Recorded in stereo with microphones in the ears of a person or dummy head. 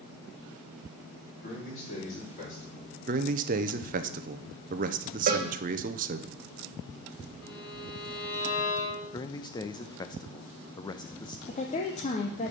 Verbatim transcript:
During these days of festival, During these days of festival, the rest of the cemetery is also During these days of festival, the rest of the At that very time,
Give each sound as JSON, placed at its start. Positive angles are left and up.
{"t": 1.4, "sound": "a man speaking", "side_deg": 50, "distance_m": 5.0}
{"t": 3.1, "sound": "a man speaking", "side_deg": -40, "distance_m": 0.6}
{"t": 5.3, "sound": "a cowbell", "side_deg": -40, "distance_m": 1.4}
{"t": 7.4, "sound": "a violin", "side_deg": 75, "distance_m": 3.0}
{"t": 9.1, "sound": "a man speaking", "side_deg": 25, "distance_m": 0.6}
{"t": 11.5, "sound": "a woman speaking", "side_deg": 35, "distance_m": 0.8}